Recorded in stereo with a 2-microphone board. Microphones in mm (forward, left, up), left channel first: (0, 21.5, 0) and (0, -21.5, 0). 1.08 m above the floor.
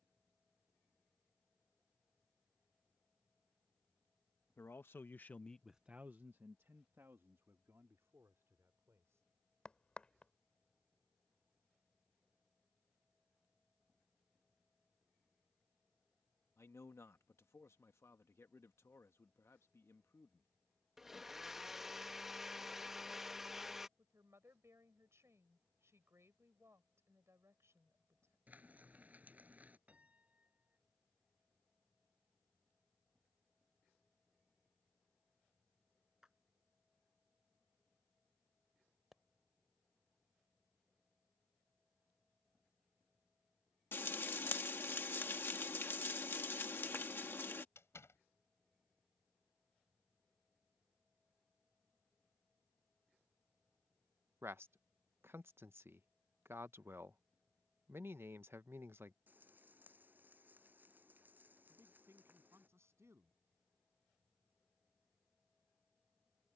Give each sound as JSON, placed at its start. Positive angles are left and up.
{"t": 4.6, "sound": "a man speaking", "side_deg": 65}
{"t": 9.7, "sound": "a crack", "side_deg": 25}
{"t": 16.6, "sound": "a man speaking", "side_deg": 80}
{"t": 21.0, "sound": "a blender", "side_deg": -5}
{"t": 24.0, "sound": "a woman speaking", "side_deg": -85}
{"t": 28.5, "sound": "frying", "side_deg": -40}
{"t": 29.9, "sound": "a piano", "side_deg": -30}
{"t": 36.2, "sound": "a clap", "side_deg": -10}
{"t": 39.1, "sound": "a pop", "side_deg": 0}
{"t": 43.9, "sound": "frying", "side_deg": 60}
{"t": 47.8, "sound": "a door slam", "side_deg": 75}
{"t": 54.4, "sound": "a man speaking", "side_deg": -65}
{"t": 59.3, "sound": "frying", "side_deg": -40}
{"t": 61.7, "sound": "a man speaking", "side_deg": -75}